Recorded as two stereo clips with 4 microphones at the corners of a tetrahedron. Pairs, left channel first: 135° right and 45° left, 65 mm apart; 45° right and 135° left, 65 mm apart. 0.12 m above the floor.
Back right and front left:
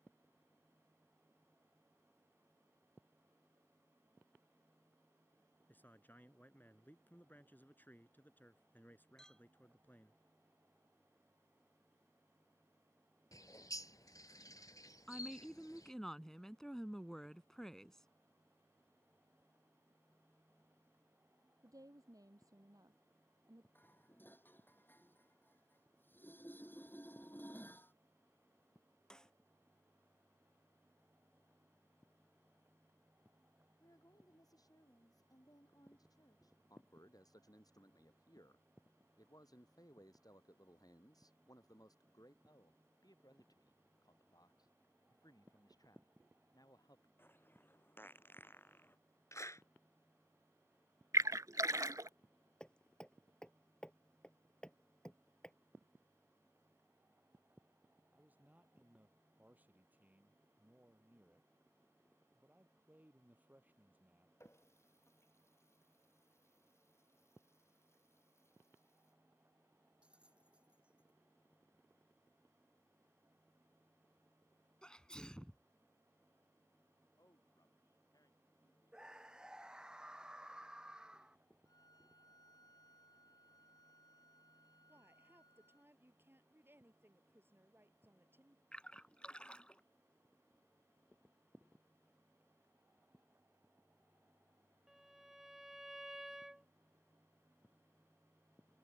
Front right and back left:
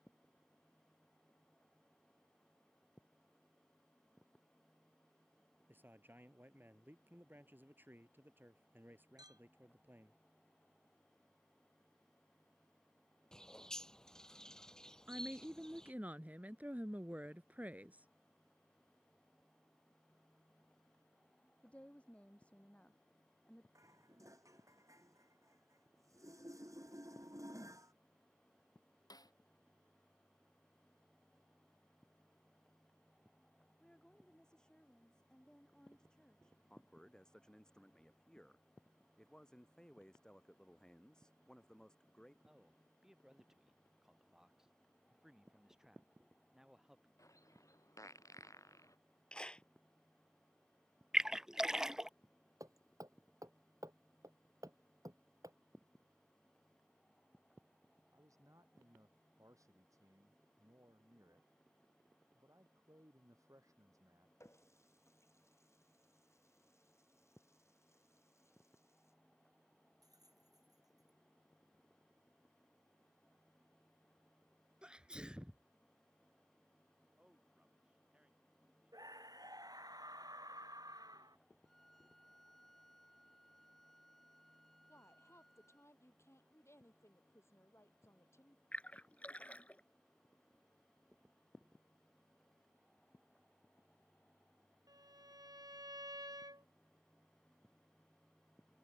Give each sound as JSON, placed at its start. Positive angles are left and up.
{"t": 5.7, "sound": "a man speaking", "azimuth_deg": 180}
{"t": 9.2, "sound": "a clink", "azimuth_deg": 145}
{"t": 13.3, "sound": "a bird", "azimuth_deg": -125}
{"t": 15.1, "sound": "a woman speaking", "azimuth_deg": 150}
{"t": 21.6, "sound": "a woman speaking", "azimuth_deg": 25}
{"t": 23.8, "sound": "dishes clattering", "azimuth_deg": 170}
{"t": 29.1, "sound": "a snare drum", "azimuth_deg": -55}
{"t": 33.8, "sound": "a woman speaking", "azimuth_deg": -125}
{"t": 36.7, "sound": "a man speaking", "azimuth_deg": -125}
{"t": 42.5, "sound": "a man speaking", "azimuth_deg": -140}
{"t": 47.2, "sound": "a bird", "azimuth_deg": -80}
{"t": 49.3, "sound": "a clap", "azimuth_deg": -115}
{"t": 51.1, "sound": "a splash", "azimuth_deg": 55}
{"t": 52.6, "sound": "hammering", "azimuth_deg": 150}
{"t": 58.1, "sound": "a man speaking", "azimuth_deg": 110}
{"t": 64.4, "sound": "a running tap", "azimuth_deg": -90}
{"t": 70.0, "sound": "a bell", "azimuth_deg": 120}
{"t": 74.8, "sound": "a sneeze", "azimuth_deg": 175}
{"t": 77.2, "sound": "a man speaking", "azimuth_deg": -150}
{"t": 78.9, "sound": "a scream", "azimuth_deg": 125}
{"t": 81.7, "sound": "a violin", "azimuth_deg": -130}
{"t": 84.9, "sound": "a woman speaking", "azimuth_deg": -5}
{"t": 88.7, "sound": "a splash", "azimuth_deg": -80}
{"t": 94.9, "sound": "a violin", "azimuth_deg": 130}